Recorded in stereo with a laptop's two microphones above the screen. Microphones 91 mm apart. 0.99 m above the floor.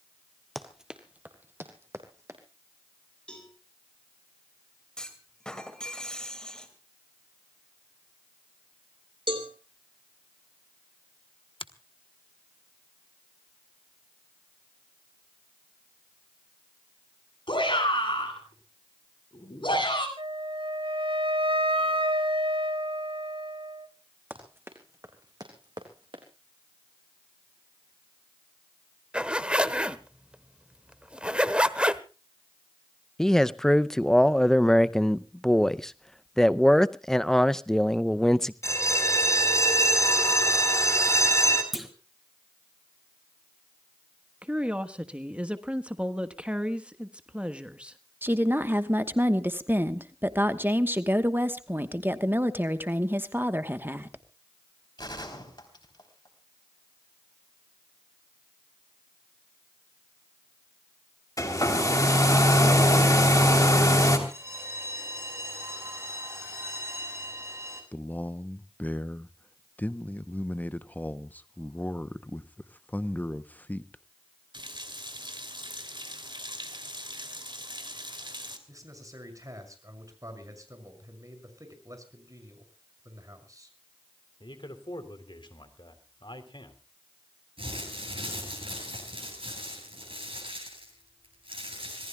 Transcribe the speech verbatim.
He has proved to all other American boys that worth and honest dealing will win success. Curiosity is a principle that carries its pleasures. She did not have much money to spend, but thought James should go to West Point to get the military training his father had had. The long, bare, dimly illuminated halls roared with the thunder of feet. This necessary task on which Bobby had stumbled had made the thicket less congenial than the house. He could afford litigation like that. I can't.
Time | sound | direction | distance
0.6 | running footsteps | centre (ahead or behind) | 1.4 m
3.3 | a cowbell | 10° left (ahead or behind) | 8 m
5.0 | a clunk | 10° left (ahead or behind) | 2.5 m
9.3 | a cowbell | 70° right (ahead or behind) | 3 m
11.6 | a finger snap | 70° left (ahead or behind) | 1.2 m
17.5 | a shout | 65° left (ahead or behind) | 9.5 m
20.2 | a flute | 75° right (ahead or behind) | 3 m
24.3 | running footsteps | 20° right (ahead or behind) | 3.5 m
29.1 | a zipper | 10° right (ahead or behind) | 1.2 m
33.2 | a man speaking | 5° left (ahead or behind) | 0.5 m
38.6 | a bell | 35° left (ahead or behind) | 4 m
41.7 | a clunk | centre (ahead or behind) | 3 m
44.4 | a woman speaking | 15° right (ahead or behind) | 1.3 m
48.2 | a woman speaking | 20° right (ahead or behind) | 1.1 m
55.0 | a gunshot | 55° left (ahead or behind) | 4 m
61.4 | a hair dryer | 40° left (ahead or behind) | 3 m
64.3 | a bell | 30° right (ahead or behind) | 7 m
67.9 | a man speaking | 20° left (ahead or behind) | 0.7 m
74.5 | a running tap | 60° right (ahead or behind) | 3 m
78.7 | a man speaking | 40° right (ahead or behind) | 6 m
84.4 | a man speaking | 60° left (ahead or behind) | 3.5 m
87.6 | crumpling | 85° right | 9.5 m